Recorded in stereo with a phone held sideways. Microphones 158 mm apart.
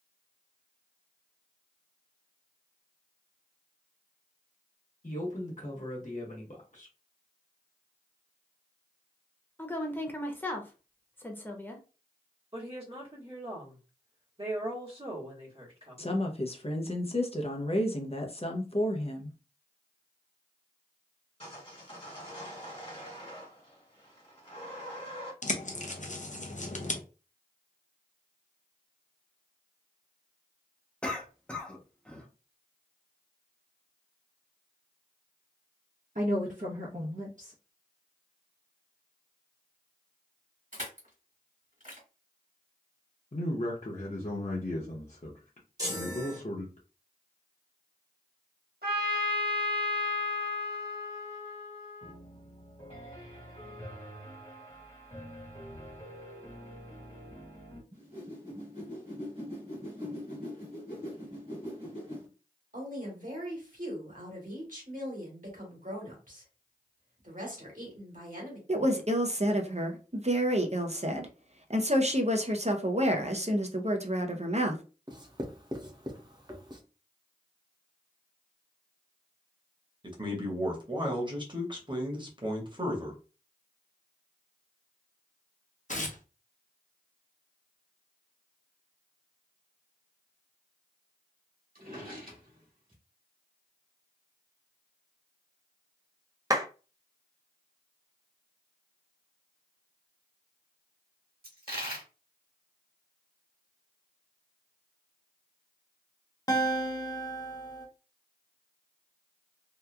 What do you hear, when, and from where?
5.0 s a man speaking: 50° left (ahead or behind), 1.1 m
9.6 s a woman speaking: 10° left (ahead or behind), 0.6 m
12.5 s a woman speaking: 40° right (ahead or behind), 1.3 m
16.0 s a woman speaking: 40° left (ahead or behind), 0.6 m
21.4 s sawing: 40° left (ahead or behind), 1.7 m
25.4 s a bird: 50° left (ahead or behind), 0.5 m
31.0 s a cough: 5° left (ahead or behind), 0.7 m
36.1 s a woman speaking: 55° right (ahead or behind), 0.9 m
40.7 s crushing: 55° right (ahead or behind), 1.6 m
43.3 s a man speaking: 50° left (ahead or behind), 0.6 m
45.8 s a chime: 25° right (ahead or behind), 1.1 m
48.8 s a trumpet: 80° right, 1.2 m
52.0 s a piano: 40° left (ahead or behind), 1.5 m
57.9 s a whoosh: 40° right (ahead or behind), 1.7 m
62.7 s a woman speaking: 55° right (ahead or behind), 1.4 m
68.7 s a woman speaking: 45° right (ahead or behind), 0.5 m
75.1 s writing: 25° right (ahead or behind), 0.6 m
80.0 s a man speaking: 30° right (ahead or behind), 0.9 m
85.9 s tearing paper: 50° left (ahead or behind), 0.6 m
91.8 s a drawer: 65° right (ahead or behind), 1.1 m
96.5 s a clap: 20° right (ahead or behind), 0.5 m
101.4 s a dropped coin: 70° right (ahead or behind), 1.2 m
106.5 s a guitar: 25° left (ahead or behind), 0.7 m